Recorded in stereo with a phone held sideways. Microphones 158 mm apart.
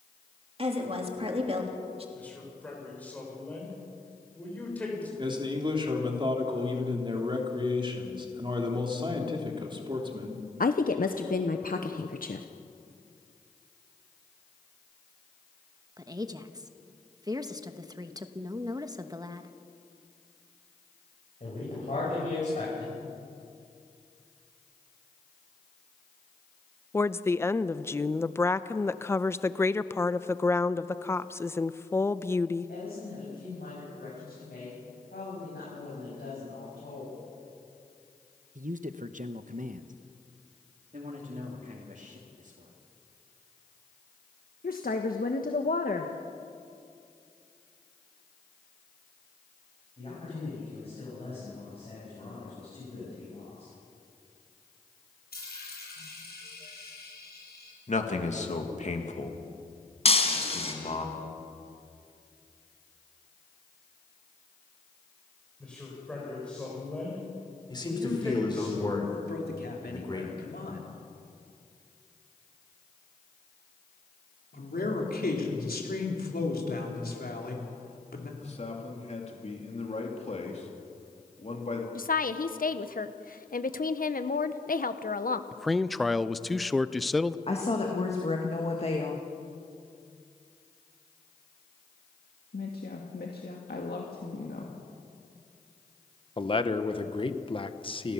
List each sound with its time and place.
0.6 s a woman speaking: 40° right (ahead or behind), 3 m
2.1 s a man speaking: 10° left (ahead or behind), 6.5 m
5.2 s a man speaking: 30° right (ahead or behind), 3 m
10.6 s a woman speaking: 65° left (ahead or behind), 1.0 m
16.0 s a woman speaking: 25° right (ahead or behind), 1.2 m
21.4 s a man speaking: 50° left (ahead or behind), 7 m
26.9 s a woman speaking: 15° left (ahead or behind), 0.6 m
32.7 s a woman speaking: 80° left, 7.5 m
38.5 s a man speaking: 55° right (ahead or behind), 0.9 m
40.9 s a man speaking: 55° right (ahead or behind), 2.5 m
44.6 s a woman speaking: 65° left (ahead or behind), 1.2 m
50.0 s a man speaking: 40° left (ahead or behind), 7.5 m
55.3 s a dropped coin: 80° left, 7 m
57.9 s a man speaking: 50° left (ahead or behind), 2.5 m
60.0 s breaking glass: 40° left (ahead or behind), 2.5 m
65.6 s a man speaking: 5° left (ahead or behind), 5 m
67.7 s a man speaking: 25° left (ahead or behind), 4 m
69.3 s a man speaking: 80° left, 3 m
74.5 s a man speaking: 70° left (ahead or behind), 4 m
78.4 s a man speaking: 45° left (ahead or behind), 3 m
82.0 s a woman speaking: 60° left (ahead or behind), 1.1 m
85.5 s a man speaking: centre (ahead or behind), 0.5 m
87.5 s a woman speaking: 40° left (ahead or behind), 1.8 m
92.5 s a woman speaking: 75° left (ahead or behind), 2 m
96.4 s a man speaking: 35° left (ahead or behind), 1.1 m